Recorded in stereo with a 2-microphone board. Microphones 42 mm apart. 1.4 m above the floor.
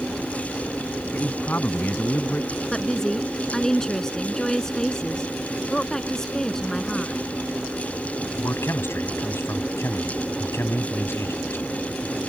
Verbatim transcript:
It was probably a deliberate... But busy, uninteresting, joyous faces brought back despair to my heart. The word chemistry comes from chemi, and chemi means agent.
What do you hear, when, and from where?
1.1 s a man speaking: 45° left (ahead or behind)
2.7 s a woman speaking: 15° left (ahead or behind)
8.4 s a man speaking: 90° left